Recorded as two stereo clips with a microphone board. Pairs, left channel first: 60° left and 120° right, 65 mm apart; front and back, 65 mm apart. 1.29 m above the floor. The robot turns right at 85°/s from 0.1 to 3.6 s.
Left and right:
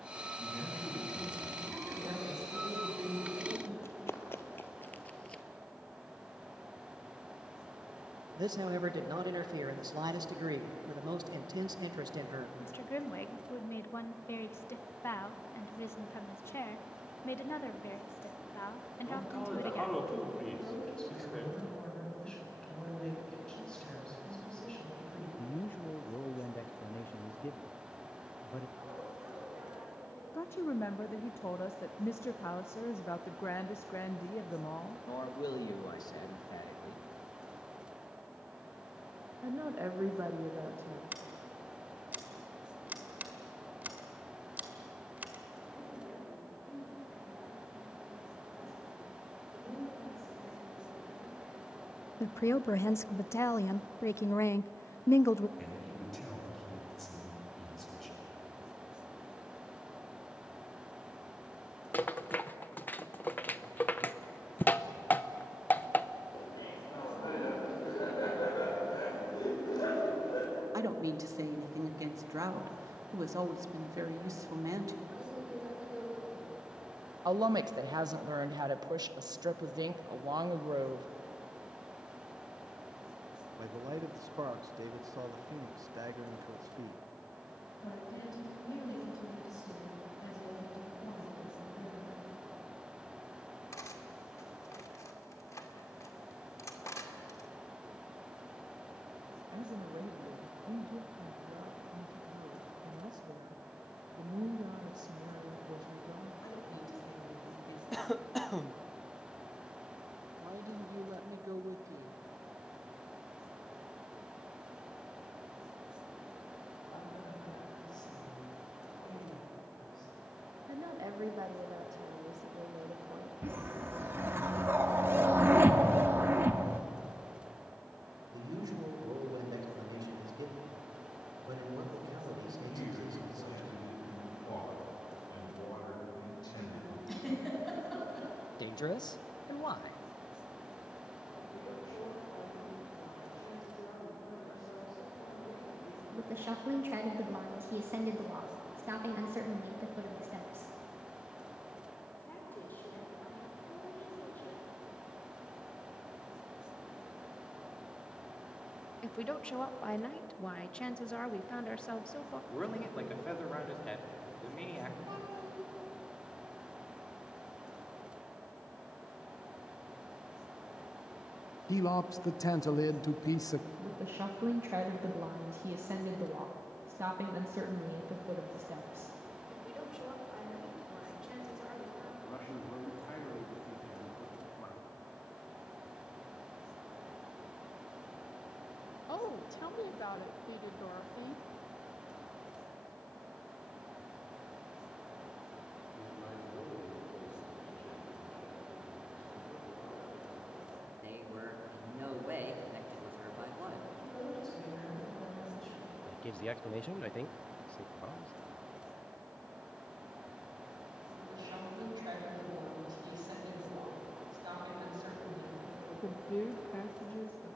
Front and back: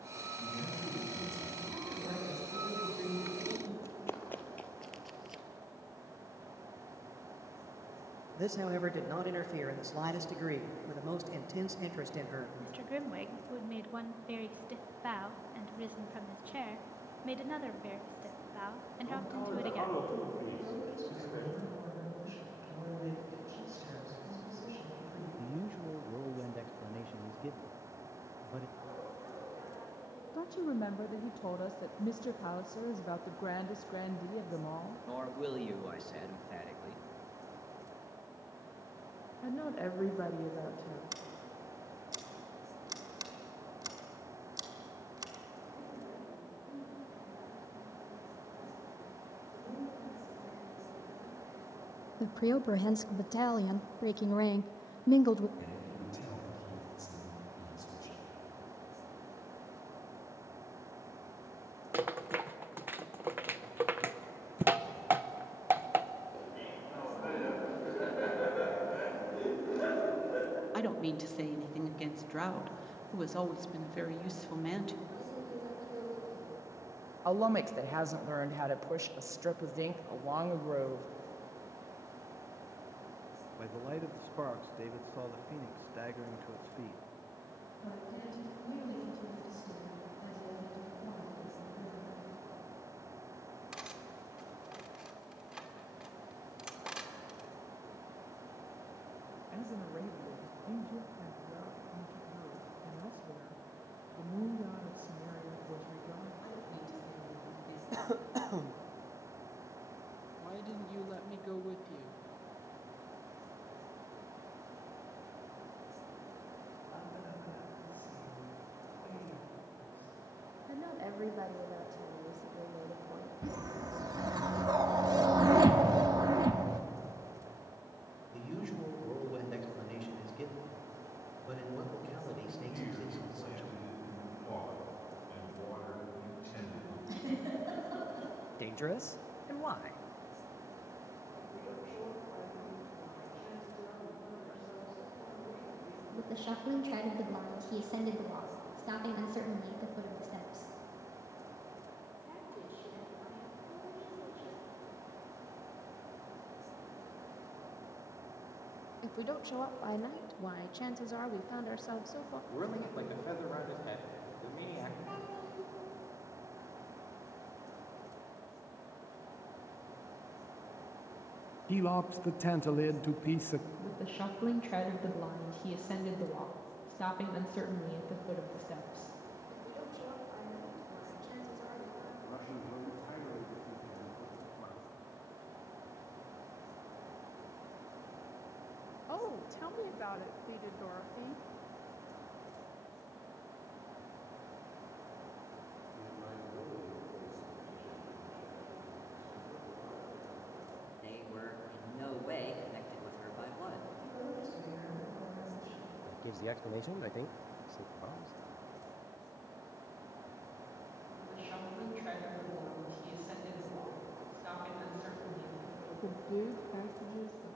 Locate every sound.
0.4 s a man speaking: 45° right, 9.5 m; by 1.6 s 60° left, 9.5 m
1.7 s a woman speaking: 155° left, 9 m; by 3.7 s 45° right, 9 m
3.8 s running footsteps: 25° left, 1.8 m; by 5.4 s 120° left, 1.4 m
8.4 s a man speaking: 135° right, 1.3 m
12.6 s a woman speaking: 115° left, 1.2 m
19.1 s a man speaking: 30° right, 4 m
20.5 s a woman speaking: 140° left, 7.5 m
25.4 s a man speaking: 115° left, 0.6 m
28.8 s a woman speaking: 175° right, 6.5 m
30.3 s a woman speaking: 5° left, 0.6 m
35.0 s a man speaking: 85° left, 1.7 m
39.4 s a woman speaking: 65° right, 1.4 m
41.1 s scissors: 175° left, 1.9 m
45.7 s a woman speaking: 145° left, 4 m
52.2 s a woman speaking: 15° left, 0.5 m
55.6 s a man speaking: 25° right, 8.5 m
61.9 s a rattle: 125° left, 0.8 m
66.3 s laughter: 80° left, 5 m
70.7 s a woman speaking: 85° right, 1.8 m
75.1 s a woman speaking: 165° left, 6.5 m
77.2 s a woman speaking: 140° right, 1.0 m
83.6 s a man speaking: 125° right, 1.0 m
87.8 s a woman speaking: 25° left, 7.5 m
93.7 s cutlery clinking: 105° left, 2 m
99.5 s a woman speaking: 115° right, 1.4 m
106.4 s a woman speaking: 25° left, 5 m
107.9 s a cough: 150° left, 0.6 m
110.4 s a woman speaking: 80° right, 0.9 m
116.9 s a woman speaking: 65° left, 7 m
120.7 s a woman speaking: 150° right, 2 m
123.4 s a whoosh: 175° right, 1.3 m
128.3 s a man speaking: 100° right, 4.5 m
132.7 s a man speaking: 65° left, 8 m
137.1 s a giggle: 150° left, 7 m
138.6 s a man speaking: 50° left, 0.8 m
141.4 s a woman speaking: 75° left, 5 m
146.1 s a woman speaking: 175° right, 2 m
152.2 s a woman speaking: 125° left, 4.5 m
159.0 s a woman speaking: 15° right, 1.2 m
162.5 s a man speaking: 20° right, 3 m
165.1 s a child speaking: 105° right, 7.5 m
171.7 s a man speaking: 55° left, 0.8 m
173.8 s a woman speaking: 70° right, 1.5 m
179.5 s a woman speaking: 160° left, 5 m
182.2 s a man speaking: straight ahead, 2.5 m
189.1 s a woman speaking: 45° left, 0.8 m
195.9 s a man speaking: 125° left, 4.5 m
201.0 s a man speaking: 60° right, 3 m
204.0 s a woman speaking: 145° left, 8 m
206.1 s a man speaking: 10° right, 0.6 m
211.1 s a woman speaking: 115° right, 10 m
216.0 s a woman speaking: 5° right, 1.5 m